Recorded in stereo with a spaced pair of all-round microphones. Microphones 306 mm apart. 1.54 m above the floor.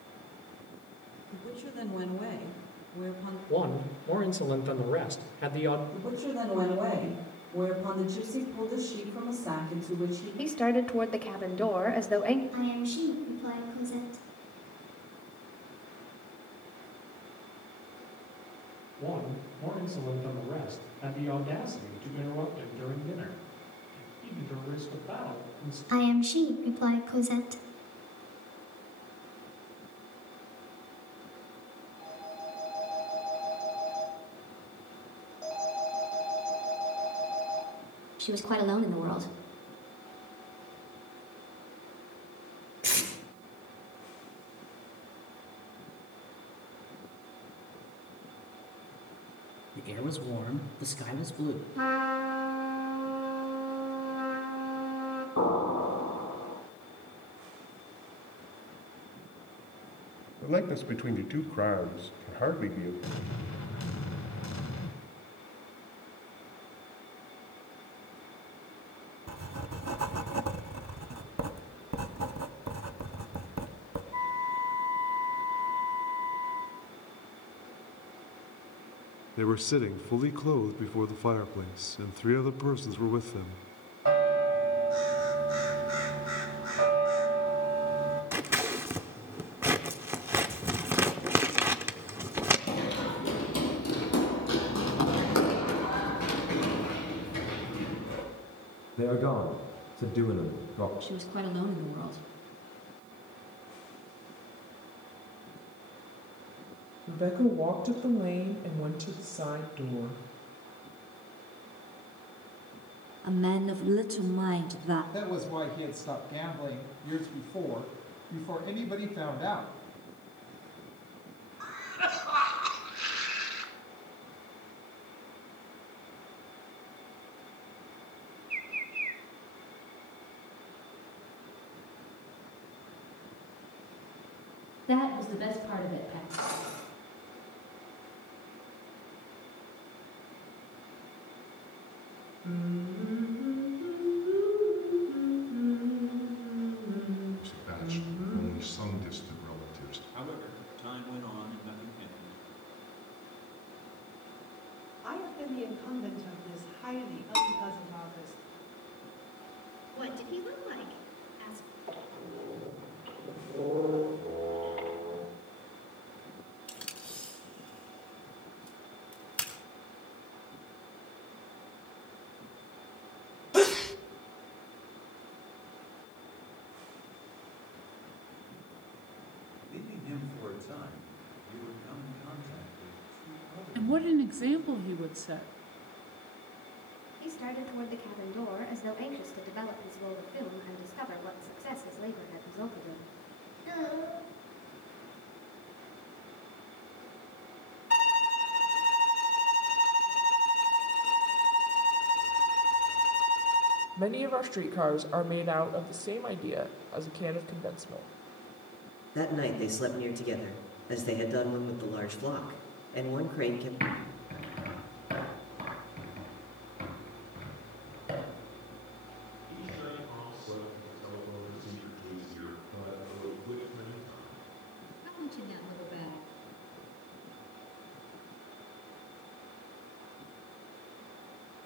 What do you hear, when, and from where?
1.3 s a woman speaking: 45° left (ahead or behind), 4 m
3.5 s a man speaking: 35° left (ahead or behind), 1.6 m
5.9 s a woman speaking: 10° right (ahead or behind), 8 m
10.4 s a woman speaking: 5° left (ahead or behind), 1.9 m
12.5 s a woman speaking: 75° right (ahead or behind), 6 m
19.0 s a man speaking: 5° left (ahead or behind), 8.5 m
25.9 s a woman speaking: 75° right (ahead or behind), 1.3 m
32.0 s a phone ringing: 5° right (ahead or behind), 9.5 m
38.2 s a woman speaking: 70° right (ahead or behind), 1.7 m
42.8 s tape being pulled: 35° right (ahead or behind), 3 m
49.8 s a man speaking: 35° left (ahead or behind), 3.5 m
51.8 s a trumpet: 50° right (ahead or behind), 1.7 m
55.4 s an explosion: 70° left (ahead or behind), 3.5 m
60.4 s a man speaking: 35° left (ahead or behind), 1.3 m
63.0 s an explosion: 60° left (ahead or behind), 1.2 m
69.3 s writing: 60° right (ahead or behind), 0.7 m
74.1 s a flute: 75° left (ahead or behind), 1.8 m
79.4 s a man speaking: 75° left (ahead or behind), 0.5 m
84.0 s a bell: 55° right (ahead or behind), 1.9 m
88.3 s scissors: 10° right (ahead or behind), 0.7 m
92.7 s running footsteps: 30° left (ahead or behind), 1.7 m; by 98.2 s 70° left (ahead or behind), 5.5 m
99.0 s a man speaking: 80° left, 2.0 m
101.0 s a woman speaking: 45° right (ahead or behind), 2 m
107.1 s a woman speaking: 25° right (ahead or behind), 1.7 m
113.2 s a woman speaking: 45° right (ahead or behind), 0.9 m
115.1 s a woman speaking: 15° left (ahead or behind), 2.0 m
121.6 s a cough: 65° right (ahead or behind), 3.5 m
128.5 s a bird: 65° right (ahead or behind), 0.7 m
134.9 s a woman speaking: 50° left (ahead or behind), 2.5 m
136.3 s a drawer: 85° right, 9.5 m
142.4 s singing: 60° right (ahead or behind), 7 m
147.4 s a man speaking: 80° left, 4.5 m
150.1 s a man speaking: 25° right (ahead or behind), 3 m
155.0 s a woman speaking: centre (ahead or behind), 9.5 m
157.3 s a bell: 65° left (ahead or behind), 3.5 m
159.9 s a woman speaking: 60° left (ahead or behind), 7 m
161.9 s a squeak: 30° right (ahead or behind), 3.5 m
166.7 s tape being pulled: 5° left (ahead or behind), 3.5 m
173.5 s a sneeze: centre (ahead or behind), 0.6 m
179.7 s a man speaking: 10° right (ahead or behind), 8.5 m
183.8 s a woman speaking: 45° right (ahead or behind), 0.7 m
187.2 s a woman speaking: 70° left (ahead or behind), 1.6 m
193.7 s a child speaking: 80° left, 5.5 m
197.9 s a violin: 55° left (ahead or behind), 1.0 m
204.0 s a woman speaking: 15° right (ahead or behind), 1.0 m
209.2 s a man speaking: 50° left (ahead or behind), 4 m
213.8 s typing on a keyboard: 30° right (ahead or behind), 5.5 m
219.5 s a man speaking: 85° right, 7.5 m
225.0 s a woman speaking: 55° left (ahead or behind), 7 m